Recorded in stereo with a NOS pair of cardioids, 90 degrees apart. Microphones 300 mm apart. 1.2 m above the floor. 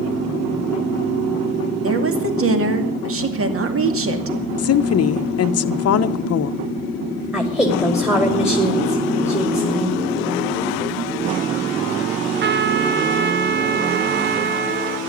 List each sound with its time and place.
1.8 s a woman speaking: 45° right, 2 m
4.6 s a woman speaking: 55° left, 0.9 m
7.3 s a woman speaking: straight ahead, 2.5 m
12.4 s a trumpet: 35° right, 0.7 m